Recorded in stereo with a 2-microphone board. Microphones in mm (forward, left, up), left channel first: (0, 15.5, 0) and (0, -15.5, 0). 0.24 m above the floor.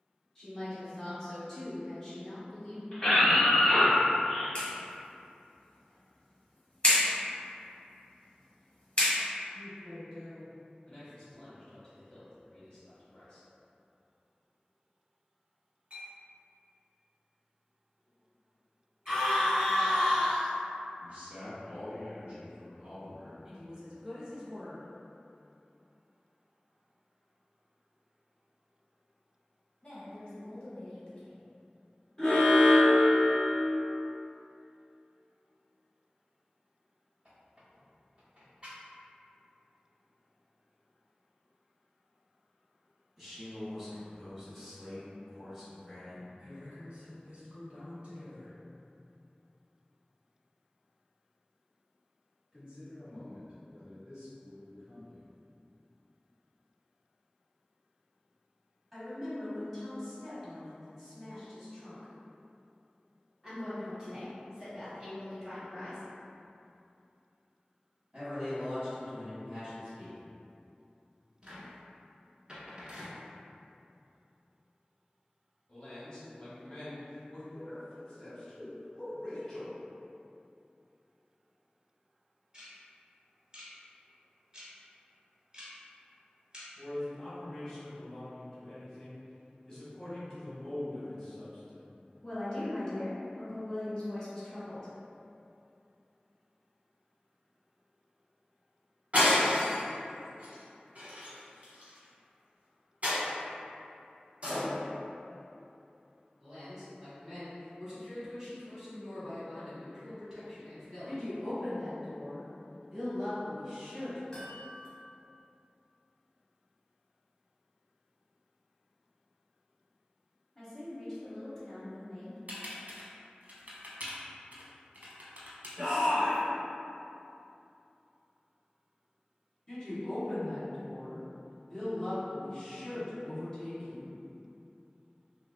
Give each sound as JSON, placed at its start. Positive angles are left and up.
{"t": 0.3, "sound": "a woman speaking", "side_deg": 5, "distance_m": 1.6}
{"t": 2.9, "sound": "a scream", "side_deg": 15, "distance_m": 1.6}
{"t": 4.5, "sound": "a clap", "side_deg": 35, "distance_m": 1.1}
{"t": 9.5, "sound": "a woman speaking", "side_deg": -5, "distance_m": 1.1}
{"t": 10.9, "sound": "a man speaking", "side_deg": 25, "distance_m": 1.1}
{"t": 15.9, "sound": "a clink", "side_deg": -45, "distance_m": 1.8}
{"t": 19.1, "sound": "a scream", "side_deg": 5, "distance_m": 1.9}
{"t": 21.0, "sound": "a man speaking", "side_deg": -35, "distance_m": 1.5}
{"t": 23.4, "sound": "a woman speaking", "side_deg": -25, "distance_m": 1.1}
{"t": 29.8, "sound": "a woman speaking", "side_deg": 35, "distance_m": 1.3}
{"t": 32.2, "sound": "an alarm", "side_deg": 20, "distance_m": 1.1}
{"t": 37.2, "sound": "a squeak", "side_deg": -30, "distance_m": 1.4}
{"t": 43.2, "sound": "a man speaking", "side_deg": -10, "distance_m": 1.3}
{"t": 46.4, "sound": "a woman speaking", "side_deg": -45, "distance_m": 1.6}
{"t": 52.5, "sound": "a man speaking", "side_deg": -25, "distance_m": 1.3}
{"t": 58.9, "sound": "a woman speaking", "side_deg": -5, "distance_m": 1.1}
{"t": 63.4, "sound": "a woman speaking", "side_deg": -25, "distance_m": 1.9}
{"t": 68.1, "sound": "a man speaking", "side_deg": -30, "distance_m": 1.5}
{"t": 71.4, "sound": "a cupboard door", "side_deg": -30, "distance_m": 0.9}
{"t": 75.7, "sound": "a man speaking", "side_deg": 25, "distance_m": 1.1}
{"t": 77.5, "sound": "a man speaking", "side_deg": 15, "distance_m": 1.3}
{"t": 82.5, "sound": "ticking", "side_deg": -25, "distance_m": 1.0}
{"t": 86.8, "sound": "a man speaking", "side_deg": 15, "distance_m": 1.7}
{"t": 92.2, "sound": "a woman speaking", "side_deg": 25, "distance_m": 1.8}
{"t": 99.1, "sound": "breaking glass", "side_deg": -55, "distance_m": 1.2}
{"t": 104.4, "sound": "a door slam", "side_deg": -45, "distance_m": 1.2}
{"t": 106.4, "sound": "a man speaking", "side_deg": -20, "distance_m": 1.8}
{"t": 111.1, "sound": "a woman speaking", "side_deg": 0, "distance_m": 1.7}
{"t": 114.3, "sound": "a chime", "side_deg": 20, "distance_m": 1.8}
{"t": 120.5, "sound": "a woman speaking", "side_deg": 15, "distance_m": 1.1}
{"t": 122.5, "sound": "typing on a keyboard", "side_deg": -60, "distance_m": 0.6}
{"t": 125.8, "sound": "a shout", "side_deg": -20, "distance_m": 1.3}
{"t": 129.7, "sound": "a woman speaking", "side_deg": 25, "distance_m": 1.8}